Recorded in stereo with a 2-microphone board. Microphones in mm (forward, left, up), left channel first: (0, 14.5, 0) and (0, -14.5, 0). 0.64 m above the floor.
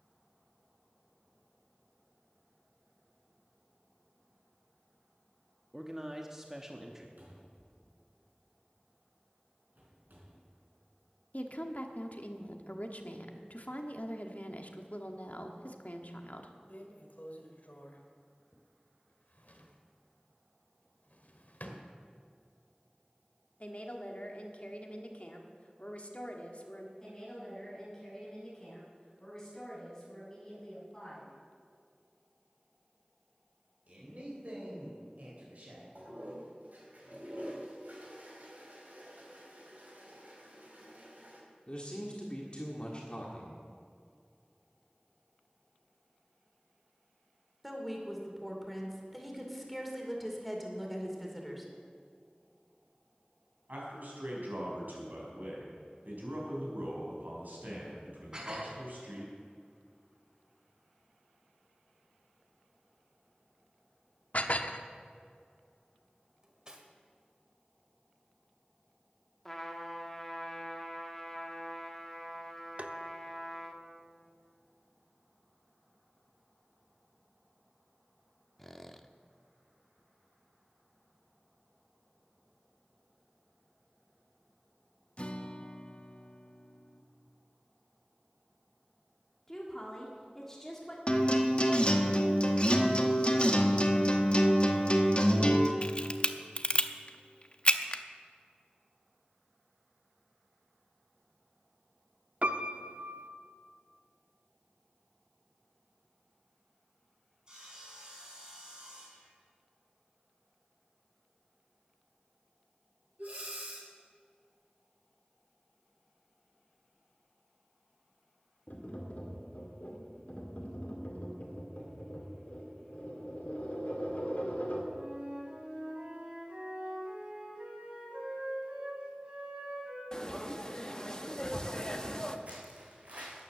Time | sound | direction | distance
5.7 | a man speaking | 15° right (ahead or behind) | 0.8 m
7.2 | a cupboard door | 75° right (ahead or behind) | 4 m
11.3 | a woman speaking | 55° left (ahead or behind) | 1.1 m
16.7 | a drawer | 60° left (ahead or behind) | 1.4 m
23.6 | a woman speaking | 45° left (ahead or behind) | 1.4 m
27.0 | a woman speaking | 15° left (ahead or behind) | 6.5 m
33.9 | a man speaking | 50° right (ahead or behind) | 3.5 m
36.0 | a toilet flushing | 55° right (ahead or behind) | 3.5 m
41.7 | a man speaking | 35° left (ahead or behind) | 1.5 m
47.6 | a woman speaking | centre (ahead or behind) | 2.5 m
53.7 | a man speaking | 65° right (ahead or behind) | 5 m
58.3 | dishes clattering | 25° right (ahead or behind) | 4 m
64.3 | dishes clattering | 55° left (ahead or behind) | 0.7 m
66.4 | cutlery clinking | 25° right (ahead or behind) | 1.6 m
69.5 | a trumpet | 10° left (ahead or behind) | 1.4 m
72.8 | tapping | 45° right (ahead or behind) | 0.6 m
78.6 | a squeak | 5° left (ahead or behind) | 0.6 m
85.2 | a guitar | 40° left (ahead or behind) | 0.8 m
89.5 | a woman speaking | 15° left (ahead or behind) | 1.8 m
91.1 | a guitar | 35° left (ahead or behind) | 1.1 m
95.8 | a camera shutter | 35° left (ahead or behind) | 0.6 m
102.4 | a piano | 50° right (ahead or behind) | 0.7 m
107.5 | sawing | 25° right (ahead or behind) | 4 m
113.2 | breathing | 55° right (ahead or behind) | 4.5 m
118.7 | tapping | 55° left (ahead or behind) | 2 m
124.9 | a flute | 40° right (ahead or behind) | 4 m
130.1 | frying | 25° left (ahead or behind) | 0.9 m
132.5 | footsteps | 45° right (ahead or behind) | 3 m